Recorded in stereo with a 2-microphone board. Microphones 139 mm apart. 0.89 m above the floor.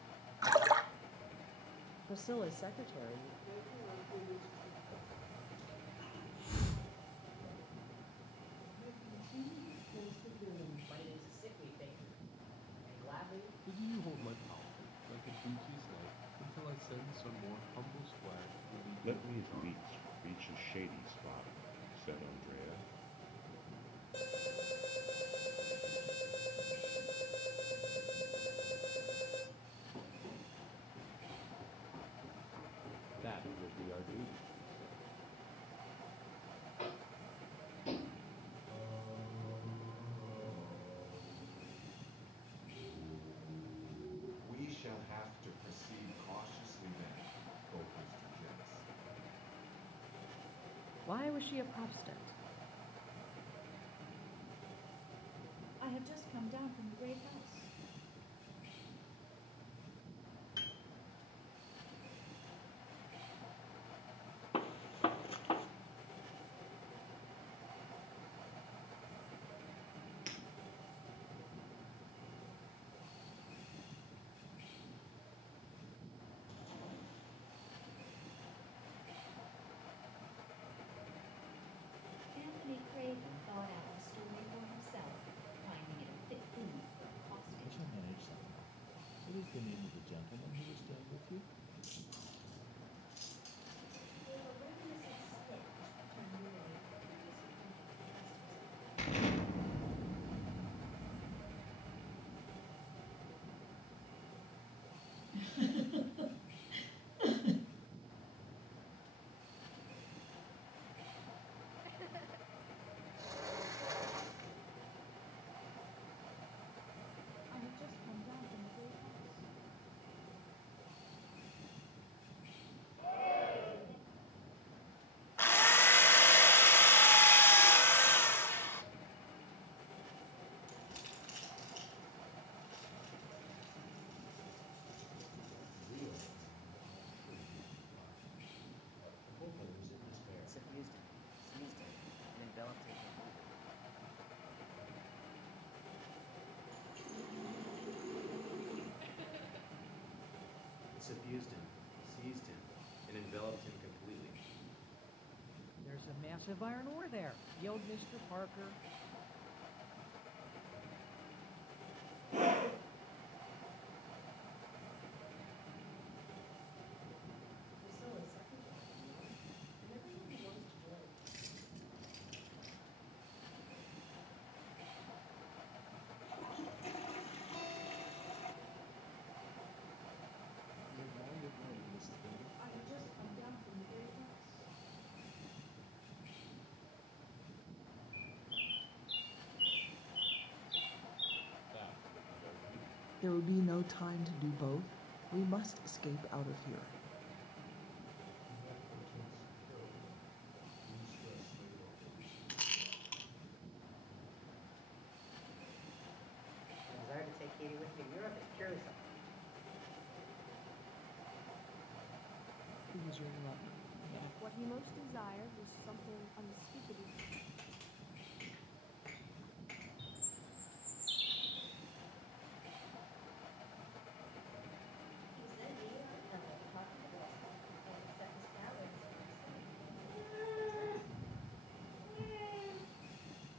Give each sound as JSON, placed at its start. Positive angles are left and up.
{"t": 0.4, "sound": "a splash", "side_deg": -25, "distance_m": 0.6}
{"t": 2.1, "sound": "a woman speaking", "side_deg": 30, "distance_m": 0.7}
{"t": 3.4, "sound": "a woman speaking", "side_deg": 40, "distance_m": 2.5}
{"t": 4.9, "sound": "a hiss", "side_deg": 35, "distance_m": 6.0}
{"t": 8.7, "sound": "a woman speaking", "side_deg": 60, "distance_m": 3.0}
{"t": 10.9, "sound": "a man speaking", "side_deg": 0, "distance_m": 3.0}
{"t": 13.7, "sound": "a man speaking", "side_deg": 35, "distance_m": 0.9}
{"t": 19.0, "sound": "a man speaking", "side_deg": -65, "distance_m": 0.8}
{"t": 24.1, "sound": "an alarm", "side_deg": 40, "distance_m": 5.5}
{"t": 29.9, "sound": "running footsteps", "side_deg": -30, "distance_m": 4.0}
{"t": 33.2, "sound": "a man speaking", "side_deg": 10, "distance_m": 0.8}
{"t": 36.8, "sound": "tapping", "side_deg": 55, "distance_m": 1.8}
{"t": 38.7, "sound": "singing", "side_deg": -30, "distance_m": 1.9}
{"t": 44.4, "sound": "a man speaking", "side_deg": -50, "distance_m": 3.0}
{"t": 51.1, "sound": "a woman speaking", "side_deg": 10, "distance_m": 0.5}
{"t": 55.8, "sound": "a woman speaking", "side_deg": -60, "distance_m": 1.8}
{"t": 60.6, "sound": "a piano", "side_deg": -25, "distance_m": 1.5}
{"t": 64.5, "sound": "a gunshot", "side_deg": 45, "distance_m": 0.8}
{"t": 70.3, "sound": "breaking glass", "side_deg": -65, "distance_m": 3.5}
{"t": 76.5, "sound": "a splash", "side_deg": 45, "distance_m": 2.5}
{"t": 82.3, "sound": "a woman speaking", "side_deg": -65, "distance_m": 3.5}
{"t": 87.6, "sound": "a man speaking", "side_deg": 45, "distance_m": 0.6}
{"t": 91.8, "sound": "chewing", "side_deg": 50, "distance_m": 5.0}
{"t": 94.1, "sound": "a woman speaking", "side_deg": 25, "distance_m": 6.0}
{"t": 96.0, "sound": "a woman speaking", "side_deg": -70, "distance_m": 3.0}
{"t": 99.0, "sound": "an explosion", "side_deg": 55, "distance_m": 1.5}
{"t": 105.3, "sound": "a giggle", "side_deg": -60, "distance_m": 3.0}
{"t": 111.8, "sound": "laughter", "side_deg": -20, "distance_m": 0.8}
{"t": 113.2, "sound": "a sliding door", "side_deg": -25, "distance_m": 0.6}
{"t": 117.5, "sound": "a woman speaking", "side_deg": -35, "distance_m": 0.9}
{"t": 123.0, "sound": "a shout", "side_deg": 75, "distance_m": 4.0}
{"t": 125.4, "sound": "a drill", "side_deg": 15, "distance_m": 0.6}
{"t": 130.7, "sound": "crumpling", "side_deg": -65, "distance_m": 4.5}
{"t": 135.5, "sound": "a man speaking", "side_deg": 80, "distance_m": 3.0}
{"t": 139.0, "sound": "a man speaking", "side_deg": 65, "distance_m": 3.0}
{"t": 140.4, "sound": "a man speaking", "side_deg": 20, "distance_m": 1.1}
{"t": 146.7, "sound": "a running tap", "side_deg": -40, "distance_m": 1.2}
{"t": 149.0, "sound": "laughter", "side_deg": -60, "distance_m": 2.5}
{"t": 150.9, "sound": "a man speaking", "side_deg": 5, "distance_m": 2.5}
{"t": 155.8, "sound": "a man speaking", "side_deg": 10, "distance_m": 0.5}
{"t": 162.3, "sound": "a scream", "side_deg": -60, "distance_m": 1.3}
{"t": 167.8, "sound": "a woman speaking", "side_deg": 0, "distance_m": 4.0}
{"t": 171.2, "sound": "keys jangling", "side_deg": -65, "distance_m": 1.8}
{"t": 176.2, "sound": "a toilet flushing", "side_deg": 50, "distance_m": 0.7}
{"t": 177.5, "sound": "a guitar", "side_deg": 30, "distance_m": 6.0}
{"t": 180.9, "sound": "a man speaking", "side_deg": -30, "distance_m": 1.3}
{"t": 182.6, "sound": "a woman speaking", "side_deg": -60, "distance_m": 2.5}
{"t": 188.1, "sound": "a bird", "side_deg": 35, "distance_m": 1.6}
{"t": 191.7, "sound": "a man speaking", "side_deg": 40, "distance_m": 1.4}
{"t": 193.2, "sound": "a woman speaking", "side_deg": 30, "distance_m": 0.5}
{"t": 198.5, "sound": "a man speaking", "side_deg": -50, "distance_m": 4.5}
{"t": 202.5, "sound": "a rattle", "side_deg": 10, "distance_m": 0.8}
{"t": 206.9, "sound": "a man speaking", "side_deg": -5, "distance_m": 3.0}
{"t": 212.9, "sound": "a woman speaking", "side_deg": 40, "distance_m": 0.6}
{"t": 214.4, "sound": "a woman speaking", "side_deg": 10, "distance_m": 0.6}
{"t": 217.2, "sound": "a pop", "side_deg": 5, "distance_m": 4.5}
{"t": 220.0, "sound": "a bird", "side_deg": -35, "distance_m": 3.5}
{"t": 225.3, "sound": "a woman speaking", "side_deg": 40, "distance_m": 4.0}
{"t": 229.9, "sound": "a cat meowing", "side_deg": -15, "distance_m": 3.5}